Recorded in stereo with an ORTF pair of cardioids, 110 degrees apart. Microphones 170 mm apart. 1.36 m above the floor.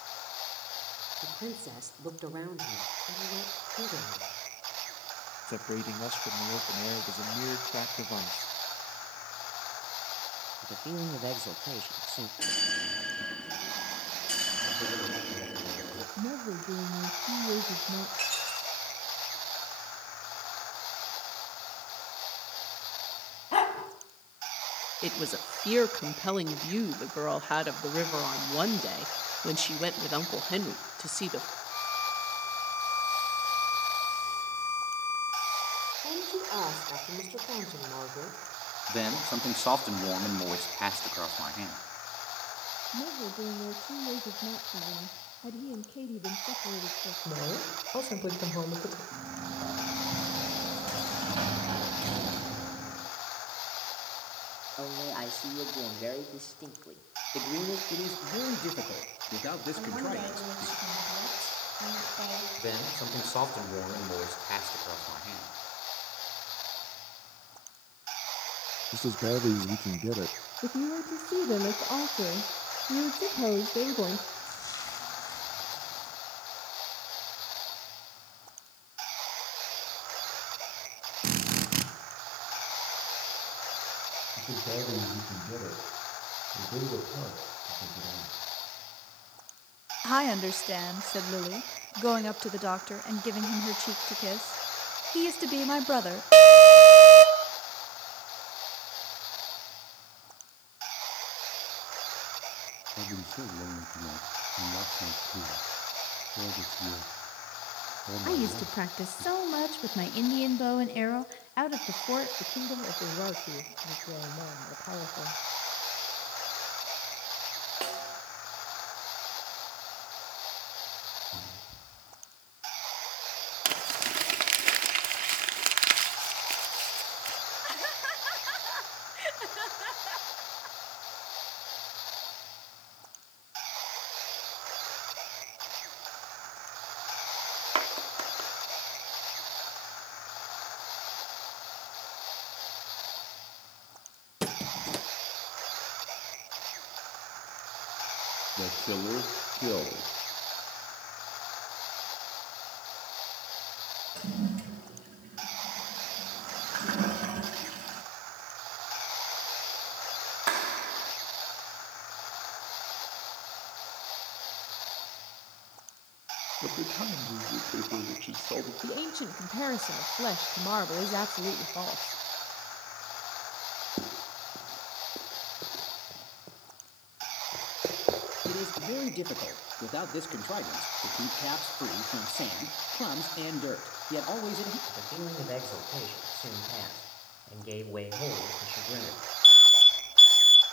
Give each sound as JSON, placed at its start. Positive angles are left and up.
{"t": 1.2, "sound": "a woman speaking", "azimuth_deg": -25, "distance_m": 4.5}
{"t": 5.5, "sound": "a man speaking", "azimuth_deg": 40, "distance_m": 1.5}
{"t": 10.6, "sound": "a man speaking", "azimuth_deg": -30, "distance_m": 1.2}
{"t": 12.4, "sound": "a bell", "azimuth_deg": 5, "distance_m": 3.5}
{"t": 16.2, "sound": "a woman speaking", "azimuth_deg": -65, "distance_m": 2.0}
{"t": 18.2, "sound": "dishes clattering", "azimuth_deg": -40, "distance_m": 5.5}
{"t": 23.5, "sound": "a dog barking", "azimuth_deg": 40, "distance_m": 3.5}
{"t": 25.0, "sound": "a woman speaking", "azimuth_deg": 0, "distance_m": 1.5}
{"t": 31.7, "sound": "a violin", "azimuth_deg": 15, "distance_m": 1.0}
{"t": 36.0, "sound": "a woman speaking", "azimuth_deg": -25, "distance_m": 4.5}
{"t": 38.9, "sound": "a man speaking", "azimuth_deg": 0, "distance_m": 3.5}
{"t": 42.9, "sound": "a woman speaking", "azimuth_deg": 35, "distance_m": 1.9}
{"t": 47.2, "sound": "a woman speaking", "azimuth_deg": 25, "distance_m": 5.5}
{"t": 49.1, "sound": "a sliding door", "azimuth_deg": -30, "distance_m": 4.5}
{"t": 54.8, "sound": "a man speaking", "azimuth_deg": 5, "distance_m": 4.0}
{"t": 57.9, "sound": "a man speaking", "azimuth_deg": 60, "distance_m": 2.5}
{"t": 59.8, "sound": "a woman speaking", "azimuth_deg": -55, "distance_m": 8.0}
{"t": 62.6, "sound": "a man speaking", "azimuth_deg": 70, "distance_m": 6.5}
{"t": 68.9, "sound": "a man speaking", "azimuth_deg": -15, "distance_m": 0.9}
{"t": 70.6, "sound": "a woman speaking", "azimuth_deg": 20, "distance_m": 1.6}
{"t": 74.3, "sound": "a splash", "azimuth_deg": 20, "distance_m": 9.0}
{"t": 81.2, "sound": "a drill", "azimuth_deg": -60, "distance_m": 2.0}
{"t": 84.4, "sound": "a man speaking", "azimuth_deg": 5, "distance_m": 7.0}
{"t": 90.0, "sound": "a woman speaking", "azimuth_deg": 5, "distance_m": 1.3}
{"t": 96.3, "sound": "an alarm", "azimuth_deg": -45, "distance_m": 1.0}
{"t": 103.0, "sound": "a man speaking", "azimuth_deg": 20, "distance_m": 1.8}
{"t": 108.2, "sound": "a woman speaking", "azimuth_deg": 70, "distance_m": 1.6}
{"t": 112.4, "sound": "a woman speaking", "azimuth_deg": 60, "distance_m": 1.3}
{"t": 117.8, "sound": "a snare drum", "azimuth_deg": -45, "distance_m": 2.0}
{"t": 121.3, "sound": "a cupboard door", "azimuth_deg": 30, "distance_m": 7.0}
{"t": 123.7, "sound": "crumpling", "azimuth_deg": -55, "distance_m": 2.5}
{"t": 127.6, "sound": "laughter", "azimuth_deg": 0, "distance_m": 3.0}
{"t": 137.8, "sound": "a clap", "azimuth_deg": -35, "distance_m": 3.5}
{"t": 144.4, "sound": "a squeak", "azimuth_deg": -5, "distance_m": 0.9}
{"t": 148.6, "sound": "a man speaking", "azimuth_deg": 25, "distance_m": 2.5}
{"t": 154.2, "sound": "a toilet flushing", "azimuth_deg": -55, "distance_m": 4.0}
{"t": 160.5, "sound": "a clap", "azimuth_deg": -70, "distance_m": 3.5}
{"t": 166.6, "sound": "a man speaking", "azimuth_deg": -40, "distance_m": 3.0}
{"t": 168.8, "sound": "a woman speaking", "azimuth_deg": 20, "distance_m": 1.5}
{"t": 174.0, "sound": "footsteps", "azimuth_deg": -40, "distance_m": 4.5}
{"t": 178.5, "sound": "a man speaking", "azimuth_deg": 30, "distance_m": 2.5}
{"t": 184.9, "sound": "a man speaking", "azimuth_deg": 10, "distance_m": 7.0}
{"t": 189.4, "sound": "an alarm", "azimuth_deg": 0, "distance_m": 2.0}